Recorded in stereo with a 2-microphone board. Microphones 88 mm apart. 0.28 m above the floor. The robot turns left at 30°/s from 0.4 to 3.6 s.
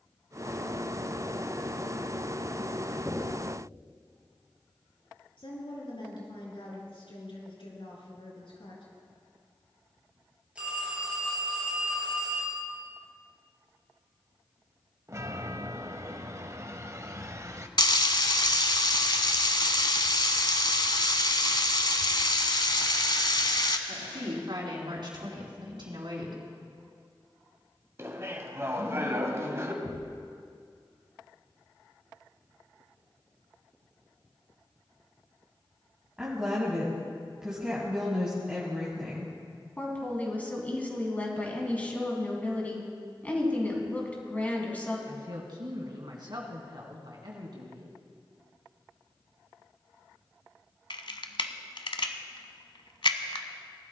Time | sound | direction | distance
3.1 | knocking | 15° right (ahead or behind) | 2.5 m
5.4 | a woman speaking | 75° left (ahead or behind) | 3.5 m
10.6 | a phone ringing | 15° right (ahead or behind) | 3.5 m
15.1 | a chime | 35° right (ahead or behind) | 0.6 m
17.8 | frying | 55° left (ahead or behind) | 0.7 m
23.9 | a woman speaking | 65° right (ahead or behind) | 3.5 m
28.0 | laughter | 30° right (ahead or behind) | 1.3 m
29.8 | knocking | 35° left (ahead or behind) | 1.3 m
36.2 | a woman speaking | 10° right (ahead or behind) | 1.9 m
39.8 | a woman speaking | 20° left (ahead or behind) | 2.5 m
45.1 | a man speaking | 55° right (ahead or behind) | 2.5 m
50.9 | a camera shutter | 70° left (ahead or behind) | 0.7 m